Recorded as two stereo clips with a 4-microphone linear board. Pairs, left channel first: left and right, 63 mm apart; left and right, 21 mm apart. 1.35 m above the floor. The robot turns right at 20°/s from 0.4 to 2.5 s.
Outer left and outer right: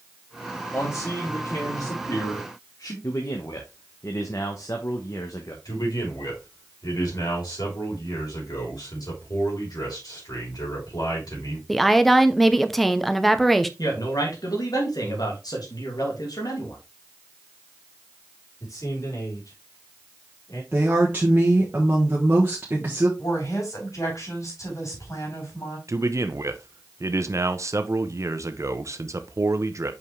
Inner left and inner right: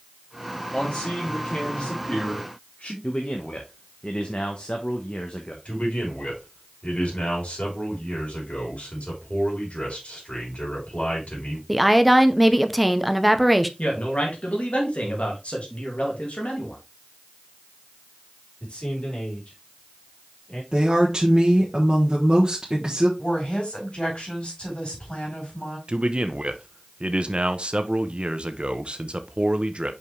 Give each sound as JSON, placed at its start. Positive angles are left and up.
{"t": 0.7, "sound": "a man speaking", "azimuth_deg": 45, "distance_m": 2.5}
{"t": 3.0, "sound": "a man speaking", "side_deg": 55, "distance_m": 1.0}
{"t": 5.7, "sound": "a man speaking", "side_deg": 80, "distance_m": 3.5}
{"t": 11.7, "sound": "a woman speaking", "side_deg": 0, "distance_m": 0.7}
{"t": 13.8, "sound": "a man speaking", "side_deg": 75, "distance_m": 2.5}
{"t": 18.6, "sound": "a man speaking", "side_deg": 60, "distance_m": 3.5}
{"t": 20.7, "sound": "a woman speaking", "side_deg": -30, "distance_m": 1.3}
{"t": 23.2, "sound": "a woman speaking", "side_deg": 55, "distance_m": 4.0}
{"t": 25.9, "sound": "a man speaking", "side_deg": -50, "distance_m": 0.8}